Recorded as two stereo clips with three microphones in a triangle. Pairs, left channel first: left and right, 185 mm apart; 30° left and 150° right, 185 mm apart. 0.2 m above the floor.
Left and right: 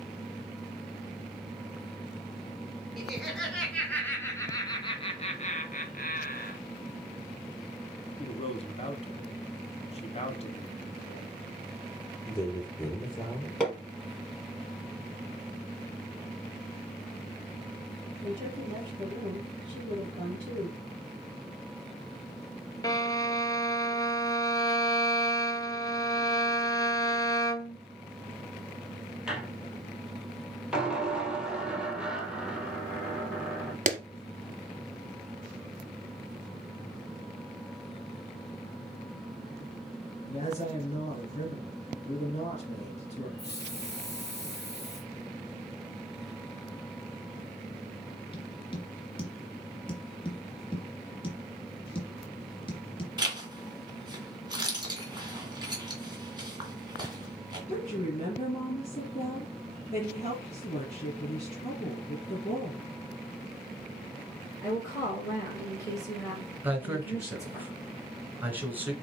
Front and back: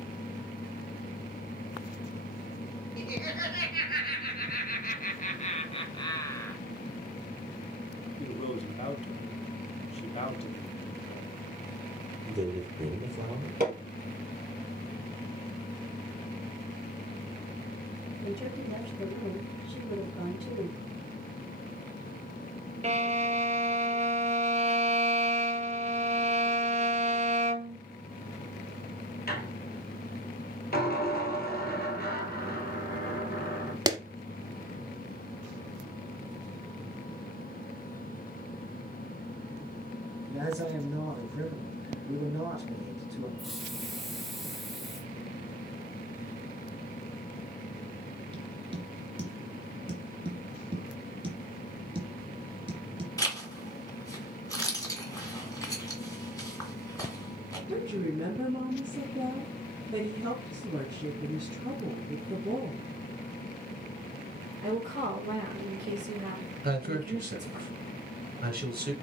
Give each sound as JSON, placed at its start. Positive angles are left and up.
{"t": 3.0, "sound": "laughter", "azimuth_deg": 0, "distance_m": 3.0}
{"t": 8.2, "sound": "a man speaking", "azimuth_deg": 60, "distance_m": 1.3}
{"t": 12.3, "sound": "a man speaking", "azimuth_deg": 160, "distance_m": 4.0}
{"t": 13.6, "sound": "hammering", "azimuth_deg": 175, "distance_m": 3.5}
{"t": 18.2, "sound": "a woman speaking", "azimuth_deg": -35, "distance_m": 3.0}
{"t": 22.8, "sound": "a violin", "azimuth_deg": 160, "distance_m": 0.6}
{"t": 29.3, "sound": "a squeak", "azimuth_deg": -5, "distance_m": 1.6}
{"t": 33.9, "sound": "a clap", "azimuth_deg": -90, "distance_m": 1.0}
{"t": 40.2, "sound": "a man speaking", "azimuth_deg": 140, "distance_m": 3.0}
{"t": 43.4, "sound": "a hiss", "azimuth_deg": 120, "distance_m": 1.6}
{"t": 48.3, "sound": "tapping", "azimuth_deg": 150, "distance_m": 2.5}
{"t": 53.2, "sound": "a zipper", "azimuth_deg": -35, "distance_m": 2.0}
{"t": 57.7, "sound": "a woman speaking", "azimuth_deg": 135, "distance_m": 3.0}
{"t": 64.6, "sound": "a woman speaking", "azimuth_deg": 165, "distance_m": 3.5}
{"t": 66.6, "sound": "a man speaking", "azimuth_deg": -170, "distance_m": 1.9}